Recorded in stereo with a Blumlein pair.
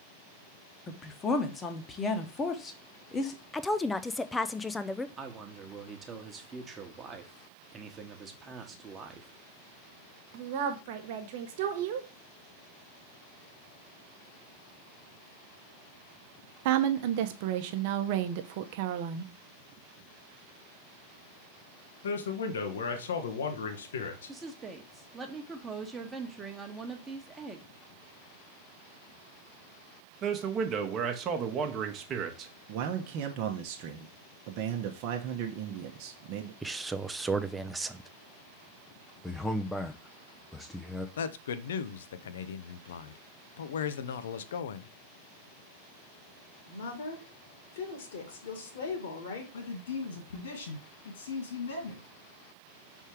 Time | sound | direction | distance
0.9 | a woman speaking | 20° left | 1.1 m
3.5 | a woman speaking | 10° left | 0.5 m
5.2 | a man speaking | 20° right | 1.3 m
10.3 | a woman speaking | 50° right | 1.3 m
16.6 | a woman speaking | 45° right | 0.8 m
22.0 | a man speaking | 65° left | 1.0 m
24.3 | a woman speaking | 15° right | 1.2 m
30.2 | a man speaking | 30° right | 1.1 m
32.7 | a man speaking | 40° right | 0.9 m
36.6 | a man speaking | 10° right | 0.6 m
39.2 | a man speaking | 5° left | 0.6 m
41.2 | a man speaking | 60° left | 0.6 m
46.7 | a woman speaking | 60° left | 1.9 m
49.5 | a man speaking | 60° left | 2.5 m